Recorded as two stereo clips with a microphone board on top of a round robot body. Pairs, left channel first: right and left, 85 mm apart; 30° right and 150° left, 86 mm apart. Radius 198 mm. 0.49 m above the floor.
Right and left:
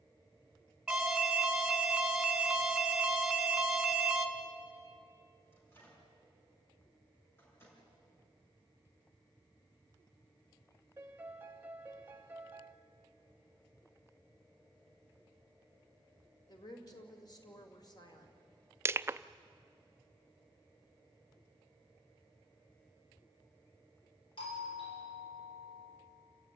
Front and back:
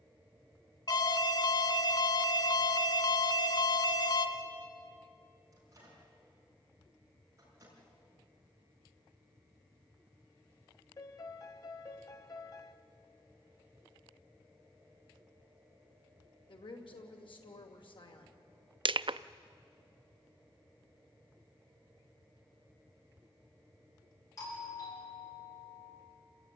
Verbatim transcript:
The rooms over the store were silent.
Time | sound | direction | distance
0.9 | an alarm | 10° left | 1.6 m
5.5 | a microwave | 155° right | 6.5 m
11.0 | a piano | 20° left | 0.6 m
16.5 | a woman speaking | 50° right | 2.5 m
18.9 | crushing | 150° left | 0.6 m
24.4 | a doorbell | 80° right | 8 m